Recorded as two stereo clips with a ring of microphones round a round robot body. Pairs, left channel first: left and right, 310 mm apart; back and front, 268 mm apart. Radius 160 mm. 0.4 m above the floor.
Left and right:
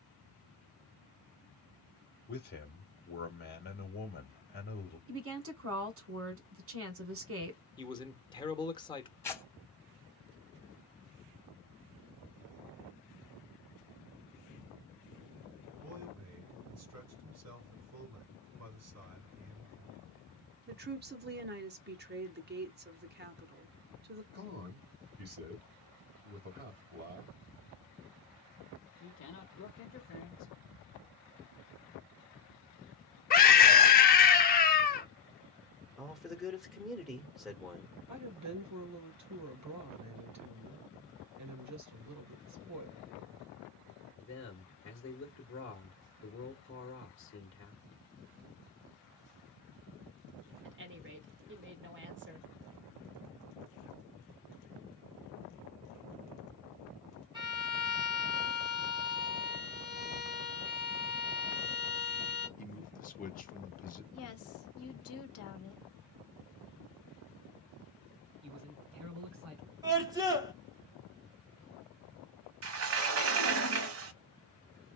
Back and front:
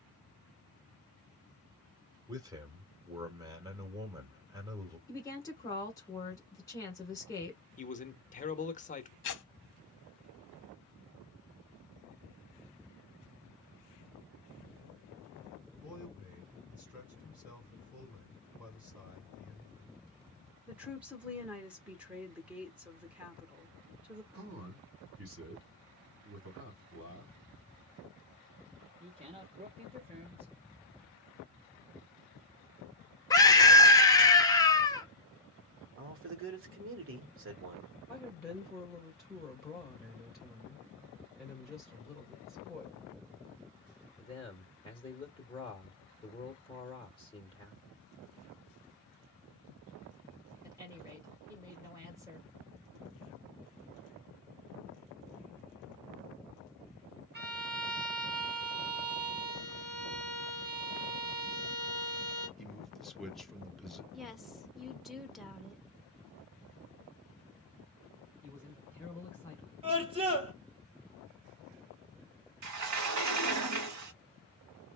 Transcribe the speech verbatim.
With him were a man and a woman and a little. He began to crawl toward the chance of escape. He was in terrible excitement. The boy obeyed and stretched himself at full length by the side of the enemy. The troops of Leonidas betrayed the gates of the capital to the... Go on, he said, with a half laugh. He cannot brook interference. All for the good of the community, said one. I have been for a little tour abroad, I may tell you, and am just a little bit spoiled. To them, as they looked abroad, the world far off seemed happy. At any rate, he made no answer. He moved the switch from the position. Yes, you do doubt it. He was in terrible excitement. Arthur!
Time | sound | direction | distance
2.3 | a man speaking | 65° left | 1.6 m
5.1 | a woman speaking | 105° right | 1.3 m
7.8 | a man speaking | 150° left | 0.9 m
9.2 | tearing paper | 170° left | 0.9 m
15.7 | a man speaking | 85° right | 2 m
20.7 | a woman speaking | 80° right | 0.8 m
24.3 | a man speaking | 35° right | 1.9 m
29.0 | a man speaking | 60° left | 1.0 m
33.3 | a scream | 115° left | 1.2 m
36.0 | a man speaking | straight ahead | 1.1 m
38.1 | a woman speaking | 90° right | 2 m
44.2 | a man speaking | 115° left | 1.2 m
50.6 | a woman speaking | 70° right | 1.3 m
57.3 | a violin | 20° right | 1.8 m
62.6 | a man speaking | 90° left | 0.9 m
64.1 | a woman speaking | 90° left | 1.1 m
68.4 | a man speaking | 100° right | 1.4 m
69.8 | a scream | 30° right | 1.1 m
72.6 | a sliding door | 40° right | 0.6 m